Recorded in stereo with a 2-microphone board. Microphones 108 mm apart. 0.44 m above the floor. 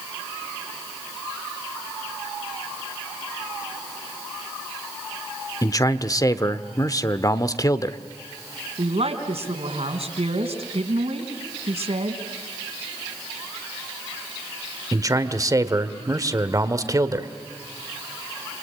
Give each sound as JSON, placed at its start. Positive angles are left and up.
{"t": 5.6, "sound": "a man speaking", "side_deg": 35, "distance_m": 0.9}
{"t": 8.8, "sound": "a woman speaking", "side_deg": -70, "distance_m": 3.5}
{"t": 14.9, "sound": "a man speaking", "side_deg": -30, "distance_m": 1.4}